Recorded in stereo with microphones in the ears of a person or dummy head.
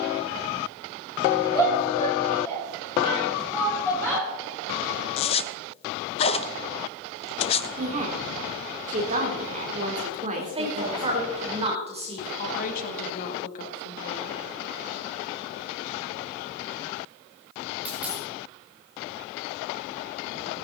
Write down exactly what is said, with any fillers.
She thought he had once or twice. They told her not to see Paul. Rachel did not look up from her.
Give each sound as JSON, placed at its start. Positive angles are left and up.
{"t": 1.6, "sound": "a shout", "side_deg": 20, "distance_m": 6.0}
{"t": 5.2, "sound": "a zipper", "side_deg": 35, "distance_m": 0.8}
{"t": 7.8, "sound": "a woman speaking", "side_deg": -40, "distance_m": 3.0}
{"t": 10.2, "sound": "a woman speaking", "side_deg": -30, "distance_m": 3.5}
{"t": 12.4, "sound": "a woman speaking", "side_deg": 50, "distance_m": 2.5}
{"t": 17.9, "sound": "a dropped coin", "side_deg": -5, "distance_m": 3.5}